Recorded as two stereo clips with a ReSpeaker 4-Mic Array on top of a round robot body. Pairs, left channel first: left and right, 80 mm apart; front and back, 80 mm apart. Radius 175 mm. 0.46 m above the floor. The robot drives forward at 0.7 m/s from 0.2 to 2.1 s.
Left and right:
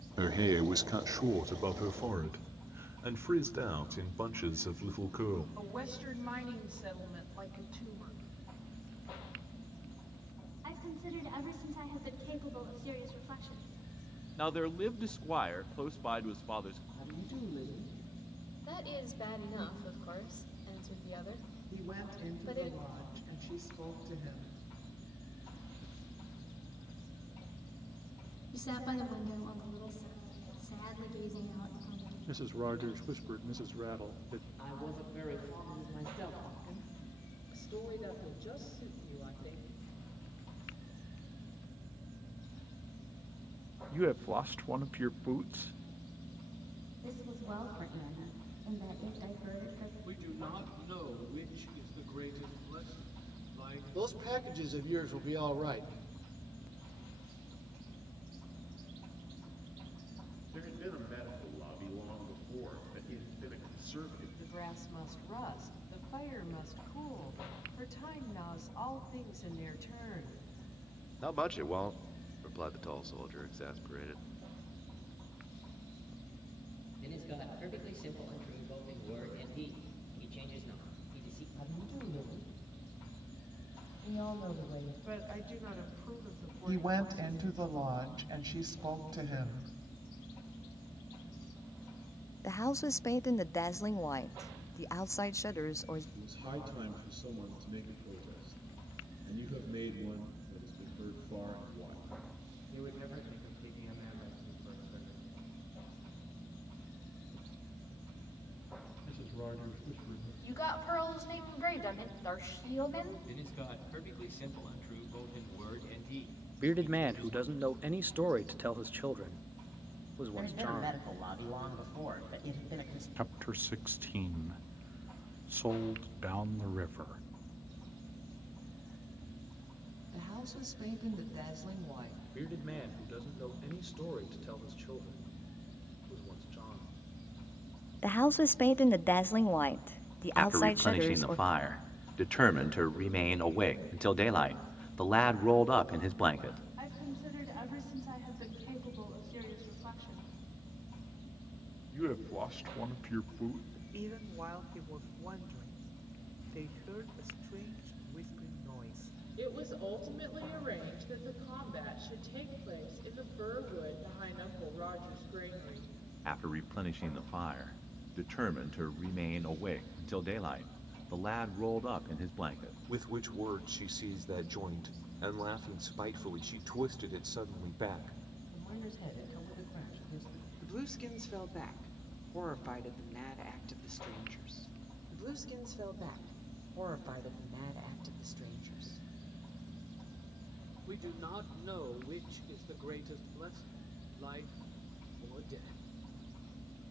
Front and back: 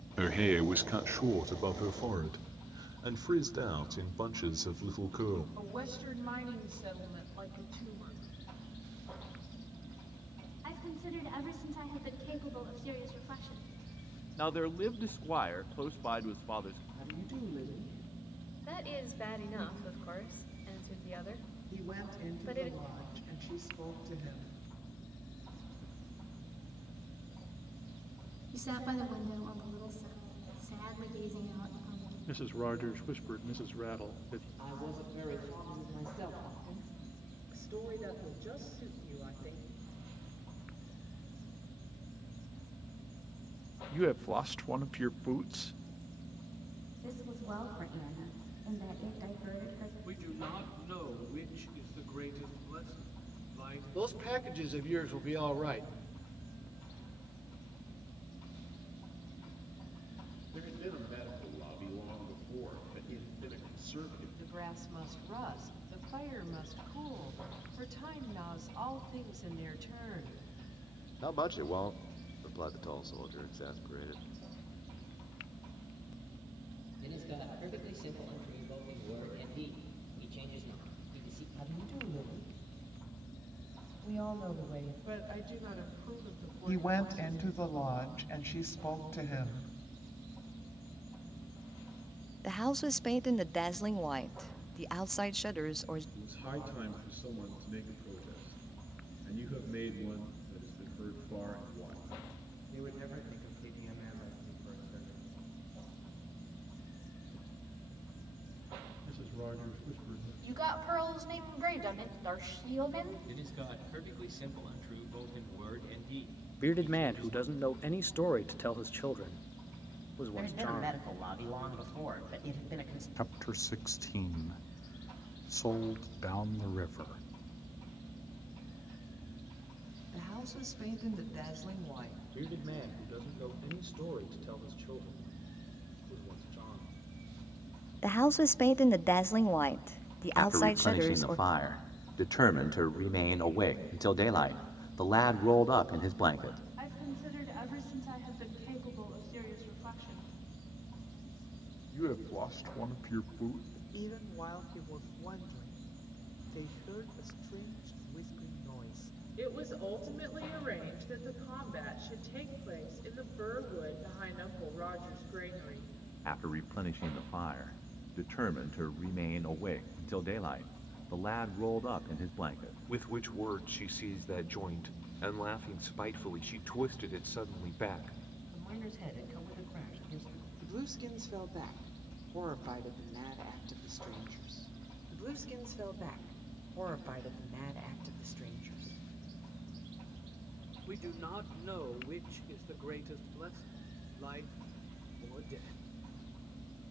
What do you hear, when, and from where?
0.2 s a man speaking: 90° right, 1.1 m; by 5.5 s 150° right, 1.7 m
5.6 s a woman speaking: 165° right, 4.5 m
10.6 s a woman speaking: 135° right, 6 m
14.4 s a man speaking: 25° left, 0.8 m
16.9 s a woman speaking: 140° left, 8 m
18.7 s a woman speaking: 70° left, 2.5 m
21.7 s a woman speaking: 140° right, 9 m
28.5 s a woman speaking: 130° left, 6.5 m
32.3 s a man speaking: 70° right, 1.8 m
34.6 s a woman speaking: 170° left, 9.5 m
37.5 s a woman speaking: 130° left, 9 m
43.9 s a man speaking: 95° right, 0.8 m
47.0 s a woman speaking: 130° right, 5.5 m
50.0 s a man speaking: 125° right, 6 m
53.9 s a man speaking: 110° right, 3 m
60.5 s a man speaking: 165° right, 9 m
64.4 s a woman speaking: 140° left, 4.5 m
71.2 s a man speaking: 10° left, 1.3 m
77.0 s a man speaking: 165° left, 10 m
81.5 s a woman speaking: 100° left, 3.5 m
85.0 s a woman speaking: 160° right, 4.5 m
86.7 s a woman speaking: 60° right, 2.5 m
92.4 s a woman speaking: 85° left, 0.8 m
96.2 s a man speaking: 110° right, 7 m
102.7 s a man speaking: 145° right, 7 m
109.0 s a man speaking: 160° left, 4 m
110.4 s a woman speaking: 140° left, 4 m
113.3 s a man speaking: 155° left, 5 m
116.6 s a man speaking: 40° right, 0.9 m
120.3 s a man speaking: 130° right, 5.5 m
123.2 s a man speaking: 35° right, 1.0 m
130.1 s a woman speaking: 130° right, 5.5 m
132.3 s a man speaking: straight behind, 3 m
138.0 s a woman speaking: 40° left, 1.1 m
140.4 s a man speaking: 15° left, 1.8 m
146.8 s a woman speaking: 130° right, 5 m
151.9 s a man speaking: 10° right, 1.7 m
153.7 s a man speaking: 35° right, 2.5 m
159.4 s a woman speaking: 120° right, 7 m
166.2 s a man speaking: straight ahead, 1.1 m
172.9 s a man speaking: 65° right, 1.7 m
178.5 s a man speaking: 105° left, 4.5 m
180.6 s a woman speaking: 170° left, 2.5 m
185.1 s a woman speaking: 120° right, 3 m
190.9 s a man speaking: 125° right, 1.8 m